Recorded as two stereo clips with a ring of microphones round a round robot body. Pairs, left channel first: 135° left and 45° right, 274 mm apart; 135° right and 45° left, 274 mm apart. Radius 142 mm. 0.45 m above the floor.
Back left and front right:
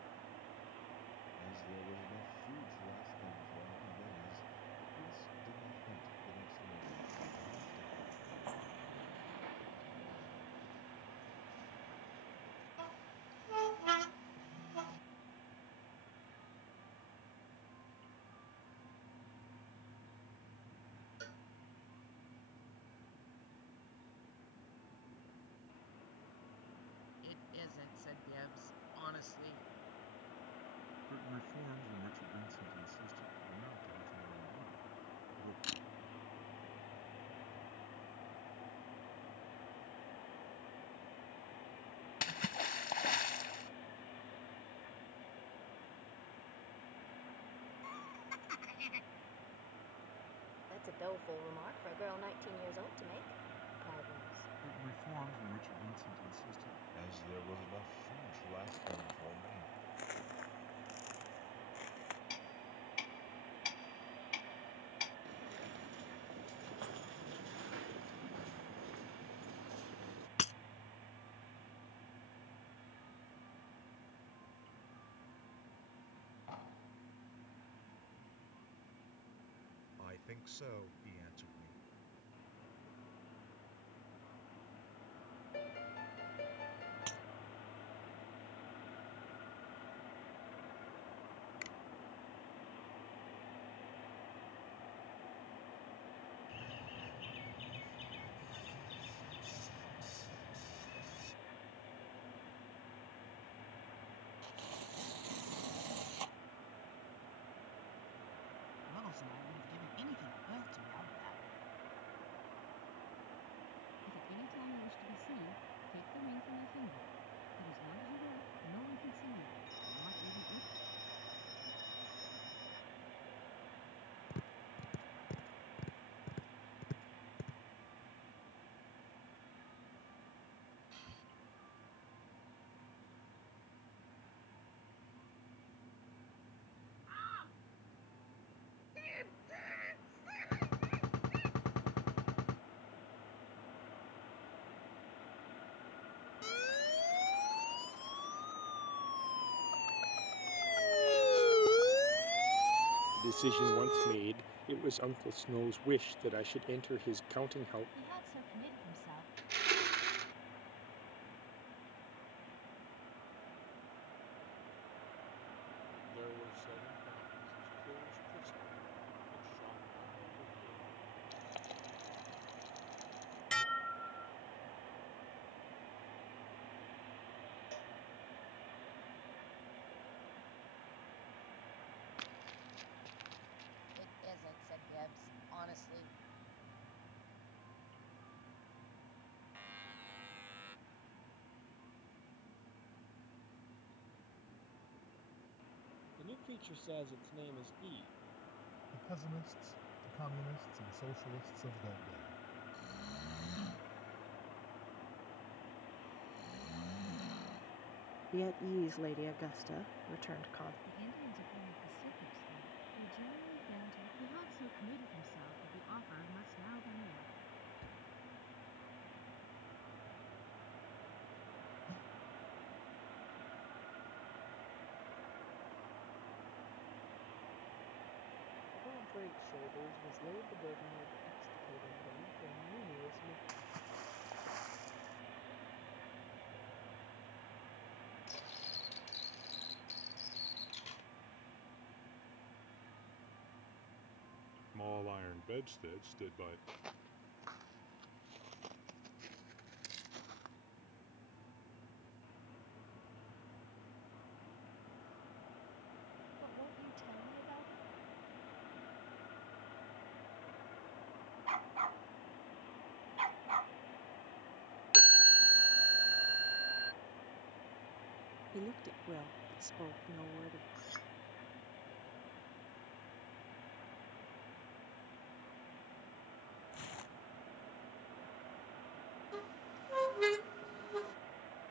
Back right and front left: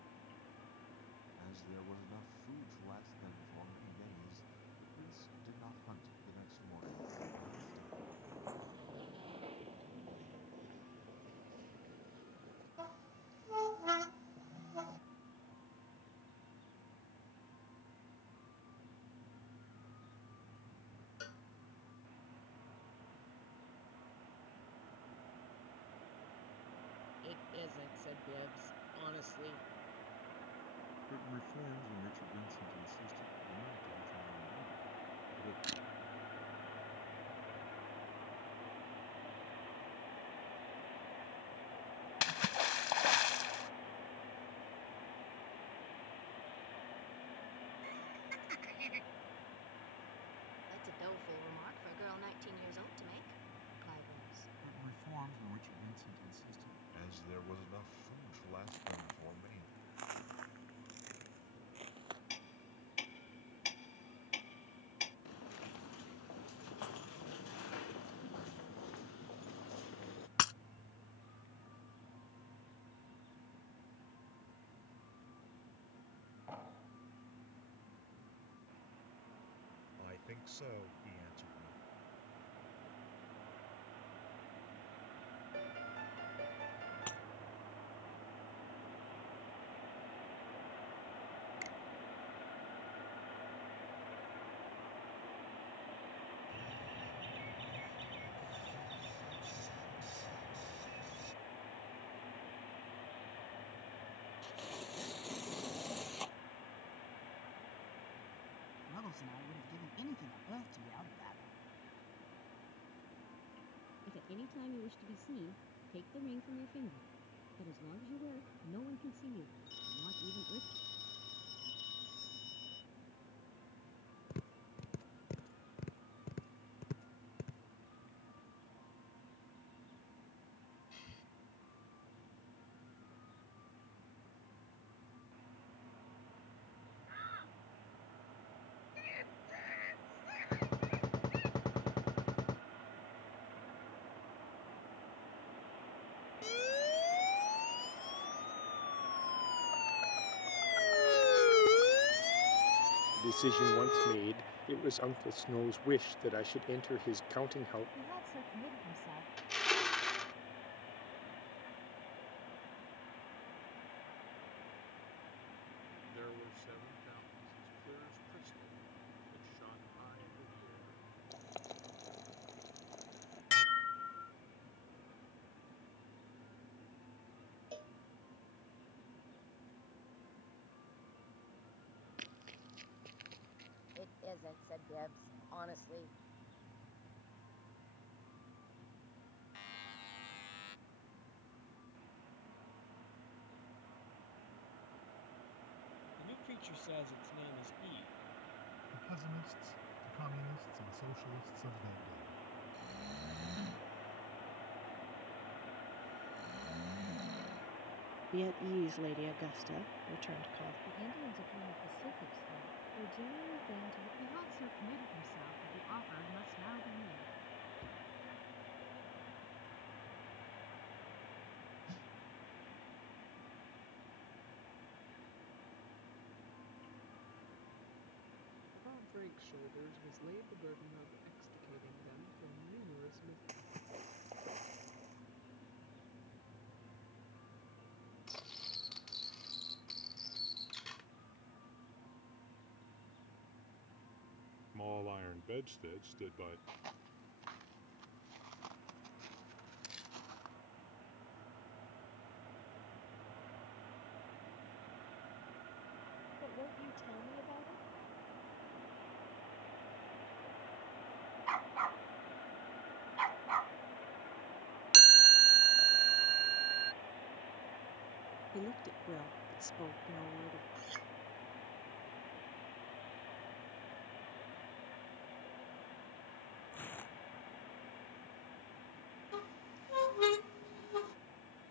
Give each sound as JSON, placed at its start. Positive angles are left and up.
{"t": 1.4, "sound": "a man speaking", "azimuth_deg": -165}
{"t": 6.8, "sound": "footsteps", "azimuth_deg": -65}
{"t": 12.8, "sound": "a squeak", "azimuth_deg": -35}
{"t": 21.2, "sound": "a cowbell", "azimuth_deg": -95}
{"t": 27.2, "sound": "a woman speaking", "azimuth_deg": 115}
{"t": 31.1, "sound": "a man speaking", "azimuth_deg": -80}
{"t": 35.6, "sound": "a camera shutter", "azimuth_deg": 100}
{"t": 42.2, "sound": "a splash", "azimuth_deg": -165}
{"t": 47.8, "sound": "laughter", "azimuth_deg": 100}
{"t": 50.7, "sound": "a woman speaking", "azimuth_deg": 35}
{"t": 54.6, "sound": "a man speaking", "azimuth_deg": 40}
{"t": 56.9, "sound": "a man speaking", "azimuth_deg": -135}
{"t": 58.7, "sound": "footsteps", "azimuth_deg": 55}
{"t": 62.3, "sound": "ticking", "azimuth_deg": 160}
{"t": 65.2, "sound": "footsteps", "azimuth_deg": -95}
{"t": 70.4, "sound": "breaking glass", "azimuth_deg": -160}
{"t": 76.5, "sound": "an explosion", "azimuth_deg": 130}
{"t": 80.0, "sound": "a man speaking", "azimuth_deg": -5}
{"t": 85.5, "sound": "a piano", "azimuth_deg": 85}
{"t": 87.1, "sound": "breaking glass", "azimuth_deg": -50}
{"t": 91.6, "sound": "a finger snap", "azimuth_deg": 120}
{"t": 96.5, "sound": "a bird", "azimuth_deg": 95}
{"t": 104.4, "sound": "tearing paper", "azimuth_deg": -45}
{"t": 108.9, "sound": "a man speaking", "azimuth_deg": -55}
{"t": 114.1, "sound": "a woman speaking", "azimuth_deg": 155}
{"t": 119.7, "sound": "a phone ringing", "azimuth_deg": -145}
{"t": 124.3, "sound": "tapping", "azimuth_deg": 175}
{"t": 130.9, "sound": "breathing", "azimuth_deg": -75}
{"t": 137.1, "sound": "a shout", "azimuth_deg": -10}
{"t": 138.9, "sound": "a scream", "azimuth_deg": -135}
{"t": 140.5, "sound": "a gunshot", "azimuth_deg": 155}
{"t": 146.4, "sound": "a siren", "azimuth_deg": 160}
{"t": 153.2, "sound": "a man speaking", "azimuth_deg": -80}
{"t": 157.9, "sound": "a woman speaking", "azimuth_deg": -35}
{"t": 159.4, "sound": "crushing", "azimuth_deg": -45}
{"t": 166.1, "sound": "a man speaking", "azimuth_deg": 15}
{"t": 171.3, "sound": "boiling", "azimuth_deg": 145}
{"t": 173.5, "sound": "dishes clattering", "azimuth_deg": -140}
{"t": 177.7, "sound": "a cowbell", "azimuth_deg": -30}
{"t": 182.2, "sound": "running footsteps", "azimuth_deg": -20}
{"t": 183.9, "sound": "a woman speaking", "azimuth_deg": -50}
{"t": 189.6, "sound": "a buzzer", "azimuth_deg": -130}
{"t": 196.2, "sound": "a man speaking", "azimuth_deg": -120}
{"t": 198.9, "sound": "a man speaking", "azimuth_deg": 55}
{"t": 202.7, "sound": "snoring", "azimuth_deg": 95}
{"t": 208.3, "sound": "a woman speaking", "azimuth_deg": 65}
{"t": 210.9, "sound": "a woman speaking", "azimuth_deg": 150}
{"t": 214.2, "sound": "a woman speaking", "azimuth_deg": -175}
{"t": 217.8, "sound": "a cupboard door", "azimuth_deg": 140}
{"t": 221.9, "sound": "a snare drum", "azimuth_deg": 50}
{"t": 228.8, "sound": "a woman speaking", "azimuth_deg": 55}
{"t": 233.5, "sound": "a splash", "azimuth_deg": -20}
{"t": 238.3, "sound": "cutlery clinking", "azimuth_deg": 140}
{"t": 244.7, "sound": "a man speaking", "azimuth_deg": 0}
{"t": 246.7, "sound": "footsteps", "azimuth_deg": 45}
{"t": 249.8, "sound": "crumpling", "azimuth_deg": -40}
{"t": 256.4, "sound": "a woman speaking", "azimuth_deg": -65}
{"t": 261.5, "sound": "a dog barking", "azimuth_deg": 25}
{"t": 264.9, "sound": "a chime", "azimuth_deg": 35}
{"t": 268.5, "sound": "a woman speaking", "azimuth_deg": -90}
{"t": 270.8, "sound": "a clink", "azimuth_deg": 55}
{"t": 276.7, "sound": "tearing paper", "azimuth_deg": 140}
{"t": 279.3, "sound": "a squeak", "azimuth_deg": -135}